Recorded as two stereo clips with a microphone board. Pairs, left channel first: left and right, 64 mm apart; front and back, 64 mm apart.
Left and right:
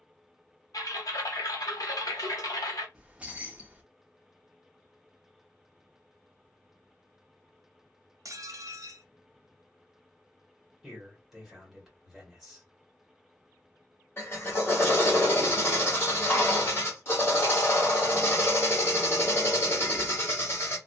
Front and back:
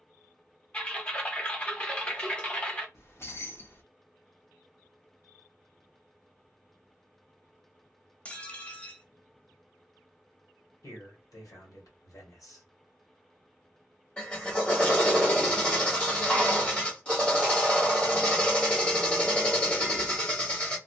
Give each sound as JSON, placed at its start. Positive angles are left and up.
{"t": 0.7, "sound": "typing on a keyboard", "azimuth_deg": 70, "distance_m": 0.9}
{"t": 3.0, "sound": "keys jangling", "azimuth_deg": -25, "distance_m": 0.6}
{"t": 8.2, "sound": "dishes clattering", "azimuth_deg": -65, "distance_m": 0.6}
{"t": 10.8, "sound": "a man speaking", "azimuth_deg": 0, "distance_m": 1.5}
{"t": 14.2, "sound": "a drill", "azimuth_deg": 60, "distance_m": 1.5}